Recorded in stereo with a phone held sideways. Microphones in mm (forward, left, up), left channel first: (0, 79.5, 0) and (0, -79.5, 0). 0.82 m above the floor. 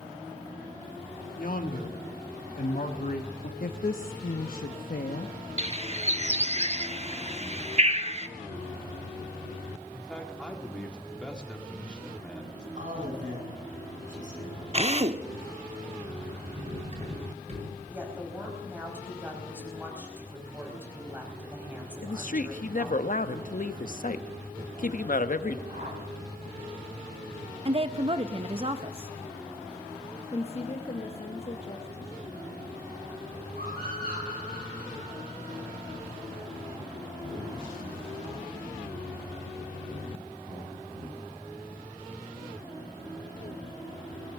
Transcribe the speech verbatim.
Yonder. And Marguerite. If this scheme should fail... In fact, I believe the best definition of man is... Yet the work now to be done is much too important to be left in the hands of... In the street, he never allowed him to leave his sight, keeping him out of every... And they had promoted him at his office. Consider from the sense of justice.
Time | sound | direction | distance
1.4 | a man speaking | 60° left (ahead or behind) | 1.3 m
3.6 | a woman speaking | 65° left (ahead or behind) | 0.7 m
5.6 | a bird | 40° right (ahead or behind) | 0.7 m
9.9 | a man speaking | 5° left (ahead or behind) | 2 m
12.8 | a man speaking | 60° right (ahead or behind) | 8.5 m
14.7 | a drill | 40° right (ahead or behind) | 0.6 m
16.6 | cutlery clinking | 50° right (ahead or behind) | 6 m
17.9 | a woman speaking | 15° right (ahead or behind) | 4.5 m
22.0 | a woman speaking | 60° left (ahead or behind) | 0.8 m
25.7 | a whoosh | 60° right (ahead or behind) | 4 m
27.6 | a woman speaking | 40° right (ahead or behind) | 0.6 m
30.3 | a woman speaking | 40° left (ahead or behind) | 1.0 m
33.6 | a scream | 85° right | 8.5 m
37.2 | a man speaking | 75° right (ahead or behind) | 7.5 m